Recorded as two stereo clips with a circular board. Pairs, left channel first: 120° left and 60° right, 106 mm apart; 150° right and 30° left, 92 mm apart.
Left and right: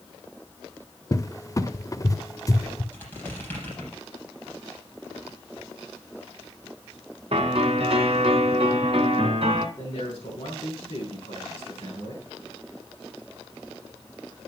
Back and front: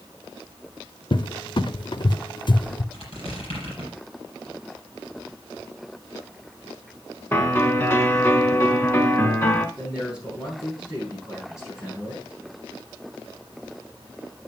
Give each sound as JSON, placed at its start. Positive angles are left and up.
{"t": 1.1, "sound": "a cupboard door", "azimuth_deg": 180, "distance_m": 0.6}
{"t": 2.9, "sound": "a squeak", "azimuth_deg": -170, "distance_m": 6.0}
{"t": 7.3, "sound": "a piano", "azimuth_deg": -85, "distance_m": 1.5}
{"t": 9.8, "sound": "a man speaking", "azimuth_deg": 160, "distance_m": 7.0}